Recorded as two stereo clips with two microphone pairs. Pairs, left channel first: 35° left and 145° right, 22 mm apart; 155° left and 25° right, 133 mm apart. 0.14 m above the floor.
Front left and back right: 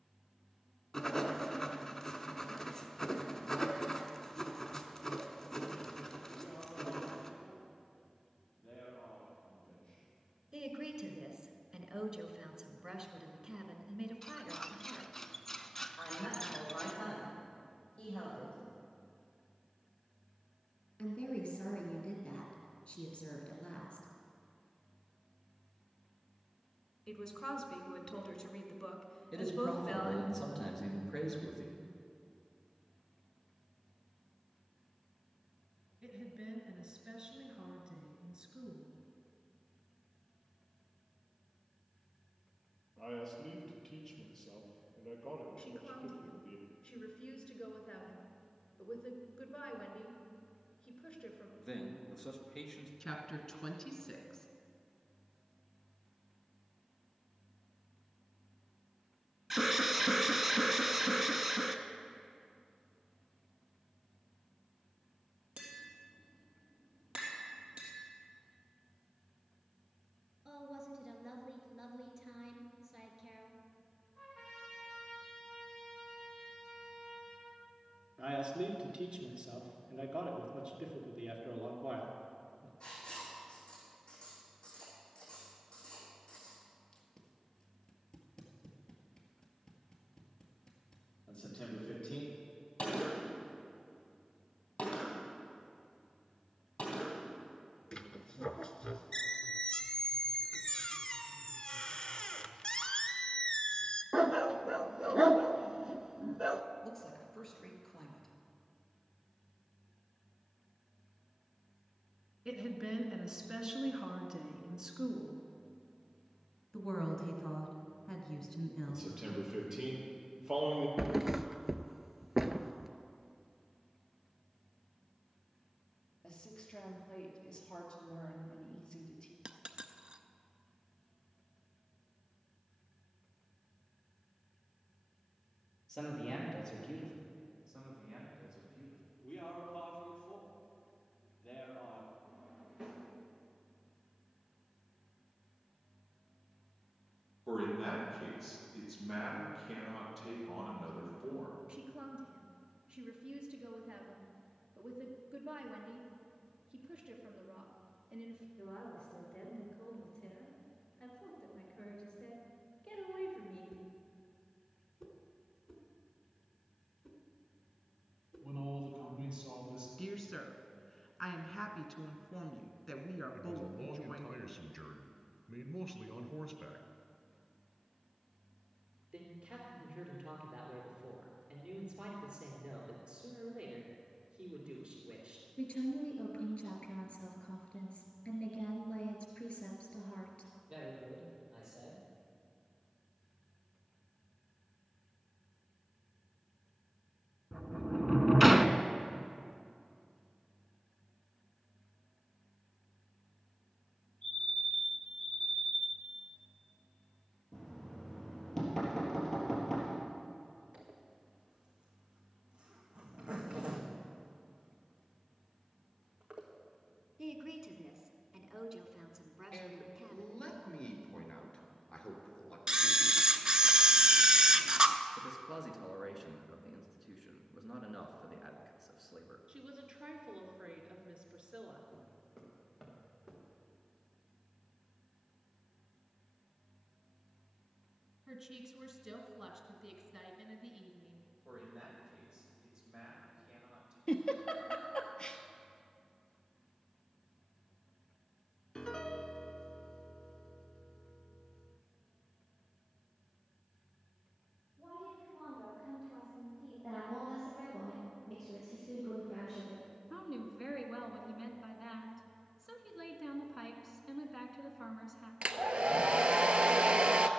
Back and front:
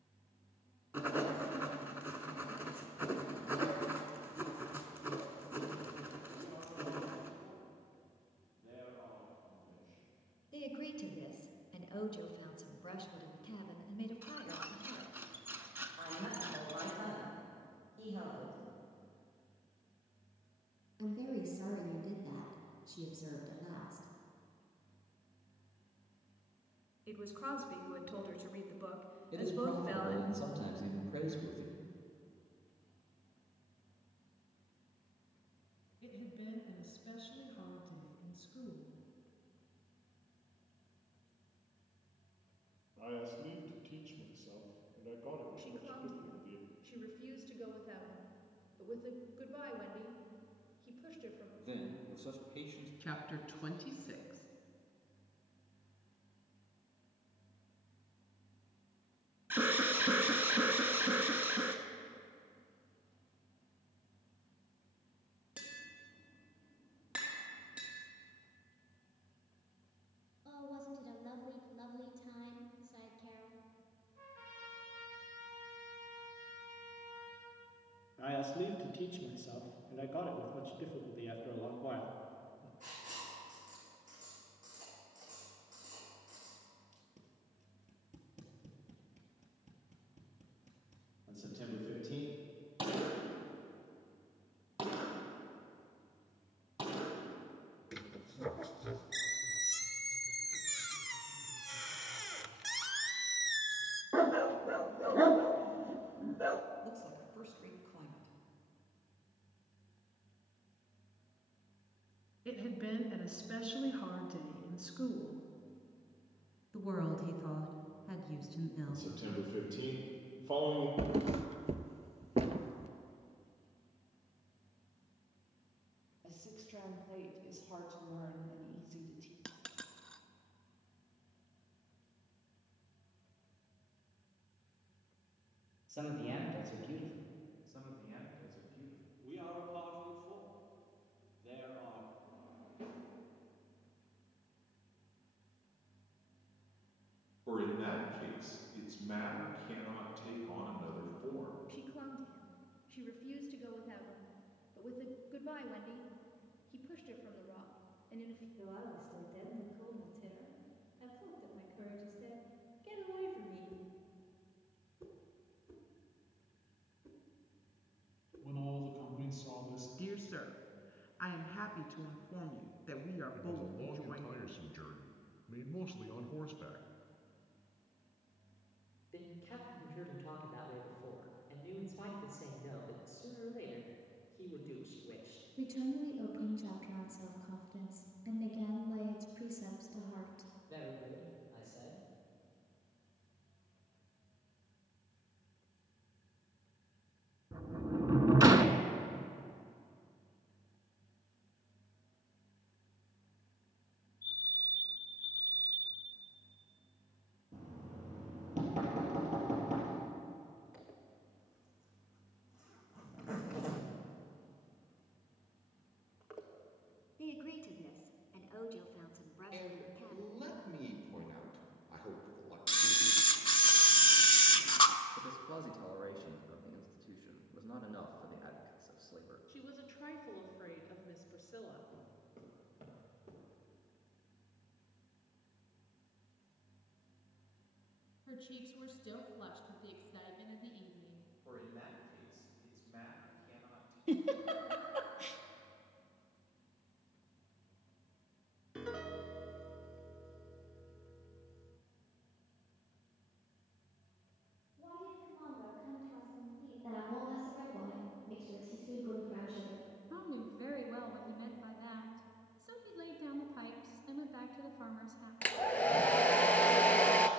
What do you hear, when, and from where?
0.9 s writing: 20° left, 1.1 m
6.3 s a man speaking: 15° right, 4 m
10.5 s a woman speaking: straight behind, 1.5 m
14.2 s a squeak: 20° left, 0.6 m
16.0 s a woman speaking: 5° left, 5 m
21.0 s a woman speaking: 30° left, 2.5 m
27.1 s a woman speaking: 35° left, 1.6 m
29.3 s a man speaking: 45° right, 2.5 m
36.0 s a woman speaking: 175° right, 2 m
43.0 s a man speaking: 40° right, 3 m
45.6 s a woman speaking: 15° left, 1.9 m
51.6 s a man speaking: 40° right, 1.9 m
53.0 s a woman speaking: 70° left, 1.5 m
59.5 s an alarm: 80° right, 0.8 m
65.6 s tapping: 110° right, 3 m
70.5 s a woman speaking: 80° right, 2.5 m
74.2 s a trumpet: 40° right, 6 m
78.2 s a man speaking: 140° right, 2 m
82.8 s writing: 10° right, 6 m
86.9 s tape being pulled: 20° right, 1.8 m
91.3 s a man speaking: 10° right, 4.5 m
92.8 s a gunshot: 20° left, 3 m
97.9 s a squeak: 65° left, 0.7 m
104.1 s a dog barking: 100° right, 0.5 m
106.8 s a woman speaking: 40° right, 2 m
112.5 s a woman speaking: 105° right, 1.7 m
116.7 s a woman speaking: 55° left, 1.5 m
118.9 s a man speaking: 80° right, 3.5 m
121.0 s a thud: 65° right, 0.6 m
126.2 s a woman speaking: 15° right, 2.5 m
129.4 s a dropped coin: 130° right, 0.6 m
135.9 s a man speaking: 30° right, 3.5 m
137.7 s a man speaking: 85° right, 5.5 m
139.2 s a man speaking: 10° right, 3.5 m
142.2 s a drawer: 65° right, 4 m
147.5 s a man speaking: 55° right, 4.5 m
151.7 s a woman speaking: 130° right, 1.9 m
158.6 s a woman speaking: straight ahead, 3 m
163.7 s a whoosh: 15° left, 1.8 m
168.4 s a man speaking: 115° right, 4 m
170.0 s a woman speaking: 90° left, 1.3 m
173.3 s a man speaking: 115° left, 1.0 m
179.1 s a man speaking: 140° right, 3 m
185.6 s a woman speaking: 30° left, 3 m
190.7 s a man speaking: 95° right, 5.5 m
197.5 s a sliding door: 65° right, 0.6 m
204.2 s a fire alarm: 15° left, 4 m
207.5 s knocking: 40° right, 3 m
210.7 s a zipper: 115° right, 2 m
217.2 s a woman speaking: 155° right, 1.1 m
219.5 s a man speaking: straight ahead, 2.5 m
222.7 s a camera shutter: straight behind, 0.6 m
225.2 s a man speaking: 65° right, 1.5 m
229.5 s a woman speaking: 150° right, 1.9 m
231.9 s footsteps: 35° right, 4.5 m; by 233.4 s 65° right, 3.5 m
238.3 s a woman speaking: 165° left, 1.6 m
241.4 s a man speaking: 95° right, 5.5 m
244.1 s a giggle: 10° right, 1.0 m
248.8 s a piano: 60° left, 0.6 m
254.8 s a woman speaking: 70° right, 5.5 m
256.8 s a woman speaking: 60° right, 4 m
260.1 s a woman speaking: 55° right, 1.6 m
265.4 s a hair dryer: 135° right, 0.6 m